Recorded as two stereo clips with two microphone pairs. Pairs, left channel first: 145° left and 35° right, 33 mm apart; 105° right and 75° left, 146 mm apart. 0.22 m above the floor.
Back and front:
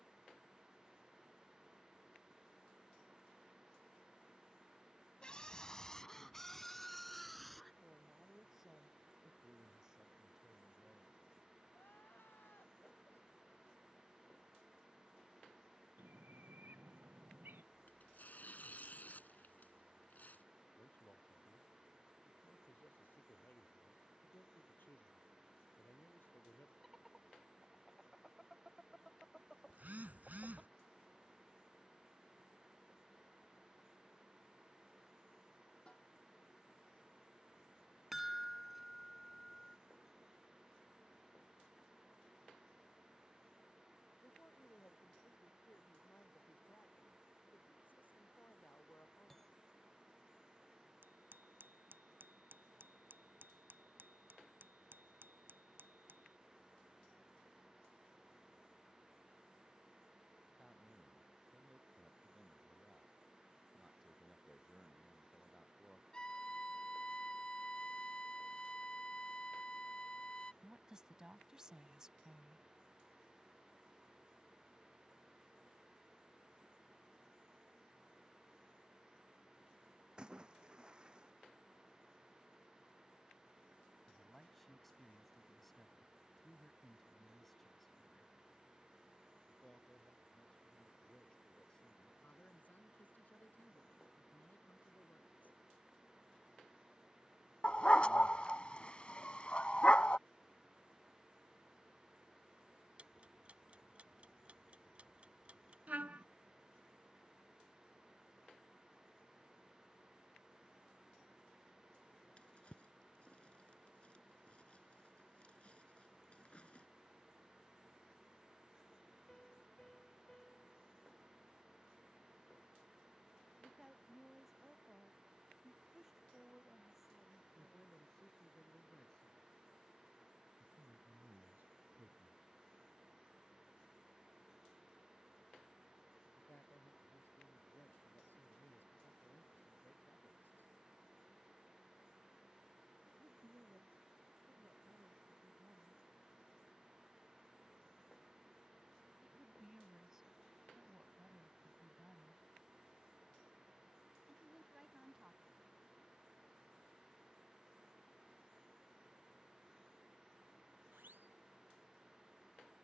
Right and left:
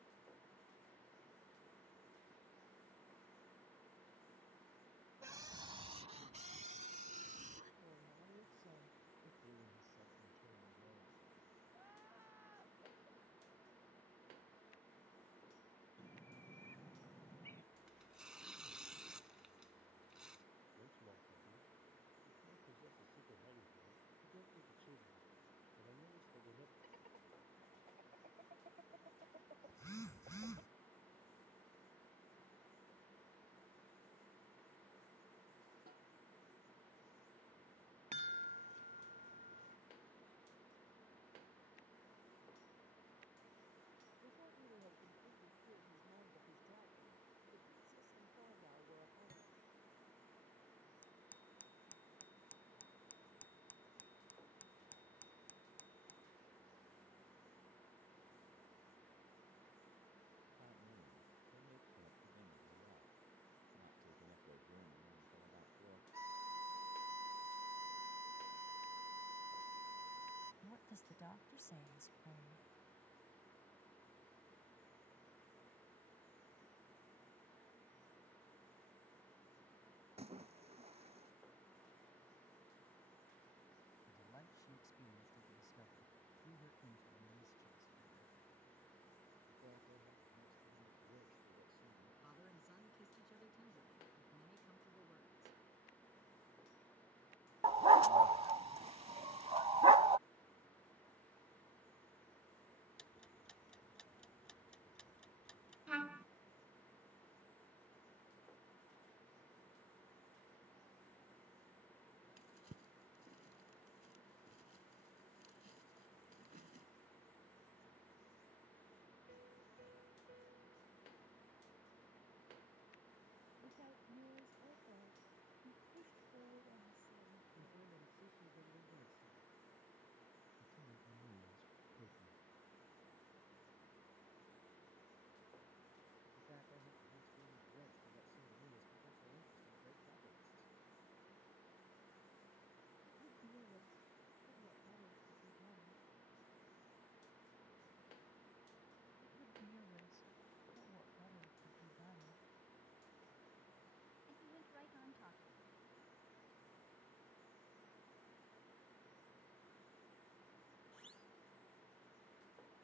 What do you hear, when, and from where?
5.2 s a scream: 125° left; by 7.7 s 55° left
7.8 s a woman speaking: 45° left
9.4 s a man speaking: 40° left
11.7 s crying: 150° left
16.0 s a bird: 30° right
17.7 s tearing paper: 160° left
20.8 s a man speaking: 130° left
26.8 s laughter: 50° left
29.7 s a phone buzzing: 35° right
35.9 s a snare drum: 85° left
38.1 s a chime: 45° left
44.2 s a woman speaking: 115° left
49.3 s cutlery clinking: 65° left
51.0 s a bicycle bell: 25° right
60.5 s a man speaking: 50° left
66.1 s a violin: 125° left
70.6 s a woman speaking: 55° right
80.2 s a splash: 30° left
84.1 s a man speaking: 130° right
89.5 s a man speaking: 80° left
92.2 s a man speaking: 165° left
97.6 s a dog barking: 105° left
103.0 s ticking: 20° right
105.9 s a trumpet: 5° right
112.4 s a drawer: 95° left
119.3 s a piano: 75° left
123.6 s a woman speaking: 50° left
127.5 s a man speaking: 80° left
130.6 s a man speaking: 20° right
136.4 s a man speaking: 145° left
143.1 s a woman speaking: 15° right
149.2 s a woman speaking: 75° right
154.3 s a woman speaking: 10° left
160.9 s a siren: 20° right